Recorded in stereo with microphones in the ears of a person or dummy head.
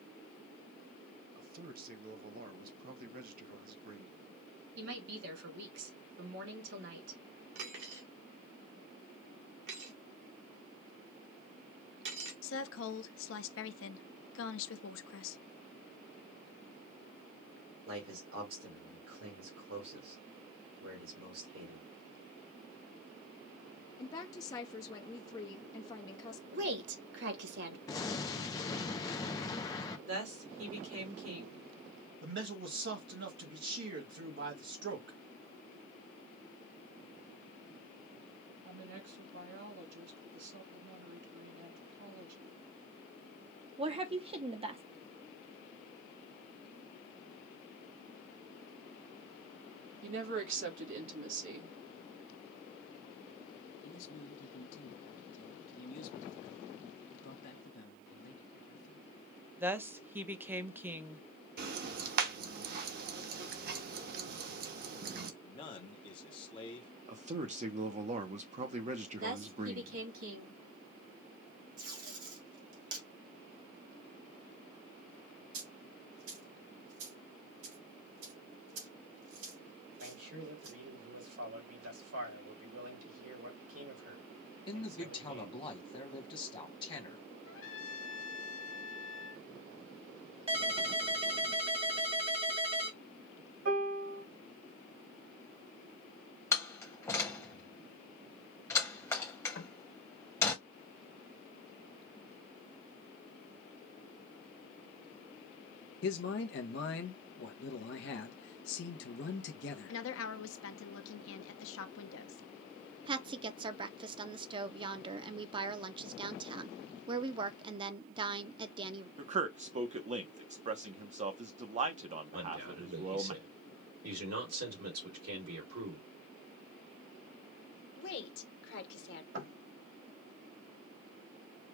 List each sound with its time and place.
1.4 s a man speaking: 45° right (ahead or behind), 1.1 m
4.8 s a woman speaking: 65° right (ahead or behind), 3 m
7.5 s cutlery clinking: 65° right (ahead or behind), 1.5 m
12.4 s a woman speaking: 70° left (ahead or behind), 0.7 m
17.9 s a man speaking: 75° right (ahead or behind), 1.9 m
24.0 s a woman speaking: 20° left (ahead or behind), 0.6 m
26.5 s a woman speaking: 60° right (ahead or behind), 1.5 m
27.9 s an explosion: 15° left (ahead or behind), 0.6 m
30.1 s a woman speaking: 85° right, 2.5 m
32.2 s a man speaking: 65° right (ahead or behind), 1.8 m
38.6 s a woman speaking: 65° right (ahead or behind), 2.5 m
43.8 s a woman speaking: 30° right (ahead or behind), 0.7 m
50.0 s a woman speaking: 70° right (ahead or behind), 2 m
53.8 s a man speaking: 55° left (ahead or behind), 1.2 m
59.6 s a woman speaking: 5° right (ahead or behind), 0.7 m
61.6 s ticking: 50° right (ahead or behind), 1.0 m
65.4 s a man speaking: 25° left (ahead or behind), 0.9 m
67.1 s a man speaking: 40° right (ahead or behind), 0.8 m
69.2 s a woman speaking: 70° right (ahead or behind), 2.5 m
71.8 s tape being pulled: 65° right (ahead or behind), 1.7 m
75.5 s a dropped coin: 75° right (ahead or behind), 3 m
80.0 s a man speaking: 80° right, 3 m
84.7 s a man speaking: 20° left (ahead or behind), 1.2 m
87.5 s a trumpet: 65° left (ahead or behind), 1.4 m
90.5 s a ringtone: 35° right (ahead or behind), 0.8 m
93.7 s a piano: 70° right (ahead or behind), 2.5 m
96.5 s a door slam: 10° left (ahead or behind), 1.0 m
99.5 s knocking: 70° left (ahead or behind), 1.3 m
106.0 s a man speaking: 60° left (ahead or behind), 0.7 m
109.9 s a woman speaking: 80° left, 0.8 m
113.0 s a woman speaking: 25° right (ahead or behind), 0.6 m
119.2 s a man speaking: 40° right (ahead or behind), 0.7 m
122.3 s a man speaking: 85° right, 3 m
128.0 s a woman speaking: 70° left (ahead or behind), 1.3 m
129.3 s knocking: 65° right (ahead or behind), 1.8 m